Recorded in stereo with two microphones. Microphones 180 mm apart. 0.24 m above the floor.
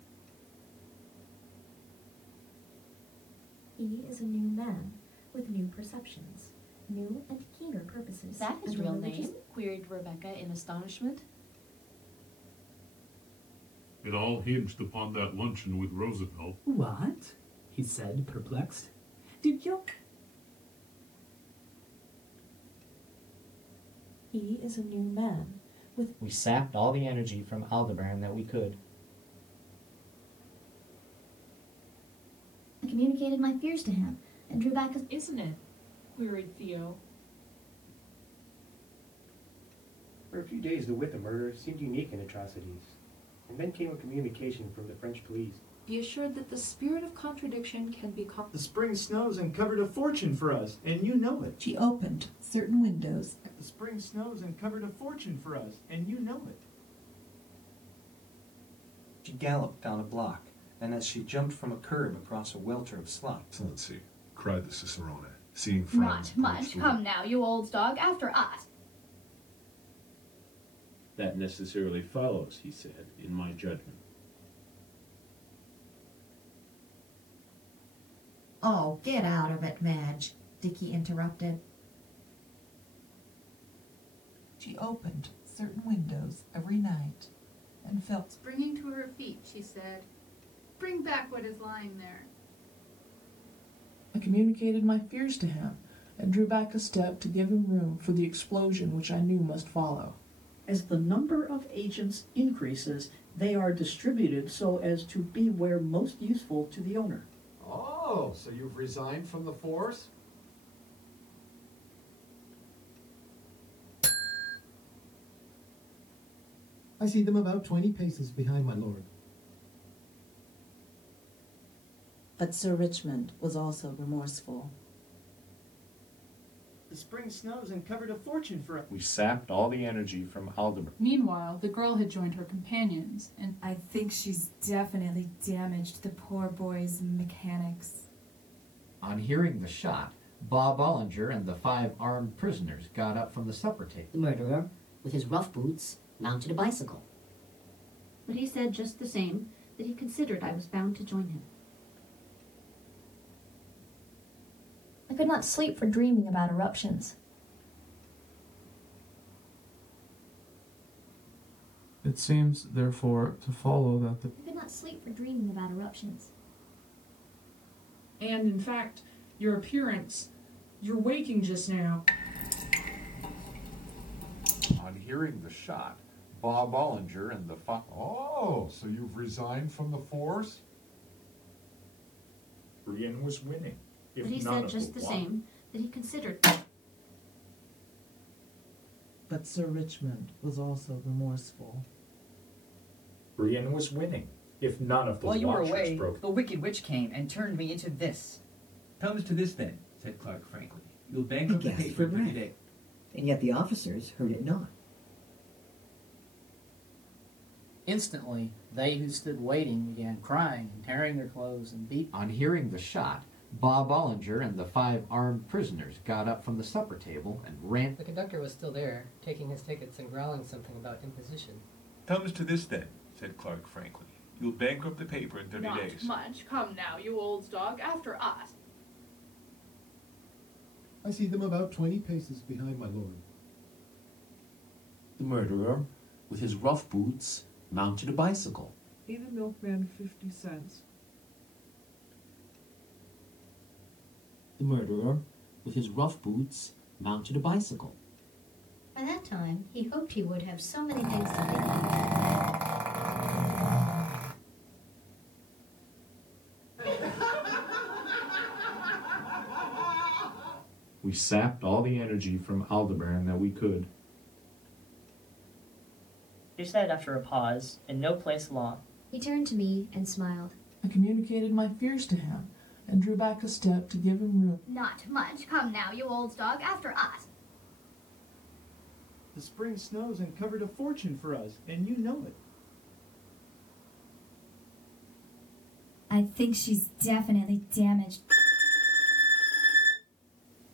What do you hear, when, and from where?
3.8 s a woman speaking: 10° right (ahead or behind), 3 m
8.3 s a woman speaking: 5° left (ahead or behind), 1.0 m
14.0 s a man speaking: 15° right (ahead or behind), 2 m
16.7 s a man speaking: 5° right (ahead or behind), 2.0 m
19.9 s tapping: 30° right (ahead or behind), 2 m
24.3 s a woman speaking: 35° left (ahead or behind), 1.5 m
26.2 s a man speaking: 35° right (ahead or behind), 1.1 m
32.8 s a woman speaking: 10° right (ahead or behind), 3 m
35.1 s a woman speaking: 35° left (ahead or behind), 1.7 m
40.3 s a man speaking: 15° left (ahead or behind), 1.6 m
45.9 s a woman speaking: 25° right (ahead or behind), 2.5 m
48.5 s a man speaking: 15° right (ahead or behind), 2.5 m
51.6 s a woman speaking: 35° right (ahead or behind), 1.8 m
53.6 s a man speaking: 10° right (ahead or behind), 1.5 m
59.2 s a man speaking: 5° right (ahead or behind), 1.1 m
63.5 s a man speaking: centre (ahead or behind), 2.5 m
65.9 s a woman speaking: 10° left (ahead or behind), 1.6 m
71.2 s a man speaking: 5° right (ahead or behind), 2 m
78.6 s a woman speaking: 20° right (ahead or behind), 3 m
84.6 s a woman speaking: 20° left (ahead or behind), 1.4 m
88.3 s a woman speaking: 15° right (ahead or behind), 2.5 m
94.1 s a woman speaking: 20° right (ahead or behind), 0.9 m
100.7 s a man speaking: 5° left (ahead or behind), 1.9 m
107.6 s a man speaking: 20° left (ahead or behind), 1.5 m
114.0 s a buzzer: 10° left (ahead or behind), 1.8 m
117.0 s a man speaking: 20° left (ahead or behind), 1.4 m
122.4 s a woman speaking: 30° left (ahead or behind), 1.1 m
126.9 s a man speaking: centre (ahead or behind), 2.5 m
128.9 s a man speaking: 10° left (ahead or behind), 1.0 m
131.0 s a woman speaking: 25° right (ahead or behind), 1.4 m
133.6 s a woman speaking: 10° right (ahead or behind), 2.5 m
139.0 s a man speaking: 30° right (ahead or behind), 2.5 m
144.1 s a woman speaking: 5° left (ahead or behind), 1.9 m
148.3 s a woman speaking: 10° right (ahead or behind), 2 m
155.1 s a woman speaking: 15° left (ahead or behind), 1.3 m
162.0 s a man speaking: 15° left (ahead or behind), 1.4 m
164.4 s a woman speaking: 35° right (ahead or behind), 2 m
168.2 s a woman speaking: 25° right (ahead or behind), 3 m
172.1 s dripping: 50° left (ahead or behind), 0.6 m
174.8 s a man speaking: 15° right (ahead or behind), 1.0 m
177.9 s a man speaking: 20° left (ahead or behind), 1.4 m
182.9 s a man speaking: 20° right (ahead or behind), 2.5 m
184.2 s a woman speaking: 5° left (ahead or behind), 2.5 m
186.4 s a clap: 20° right (ahead or behind), 1.2 m
189.3 s a woman speaking: centre (ahead or behind), 2 m
193.4 s a man speaking: 20° right (ahead or behind), 2.5 m
195.2 s a man speaking: 5° left (ahead or behind), 1.5 m
199.0 s a man speaking: 20° right (ahead or behind), 1.7 m
201.5 s a man speaking: 35° right (ahead or behind), 2.5 m
207.9 s a man speaking: 25° right (ahead or behind), 1.1 m
212.1 s a man speaking: 30° right (ahead or behind), 1.8 m
218.0 s a man speaking: 30° right (ahead or behind), 1.0 m
222.1 s a man speaking: centre (ahead or behind), 1.1 m
225.5 s a woman speaking: 10° right (ahead or behind), 2.5 m
231.0 s a man speaking: 20° left (ahead or behind), 1.5 m
235.2 s a woman speaking: 20° left (ahead or behind), 1.1 m
239.1 s a woman speaking: 5° right (ahead or behind), 2.5 m
244.6 s a woman speaking: 35° left (ahead or behind), 1.2 m
248.9 s a woman speaking: 45° left (ahead or behind), 1.6 m
250.9 s a zipper: 10° right (ahead or behind), 1.2 m
256.8 s laughter: 25° left (ahead or behind), 1.7 m
261.0 s a man speaking: 10° right (ahead or behind), 2 m
266.6 s a man speaking: centre (ahead or behind), 0.9 m
269.1 s a woman speaking: 15° right (ahead or behind), 3 m
270.8 s a woman speaking: 20° left (ahead or behind), 1.7 m
274.7 s a woman speaking: 15° right (ahead or behind), 3 m
279.4 s a man speaking: 20° right (ahead or behind), 2.5 m
286.1 s a woman speaking: 25° left (ahead or behind), 1.3 m
288.3 s a violin: 10° right (ahead or behind), 2 m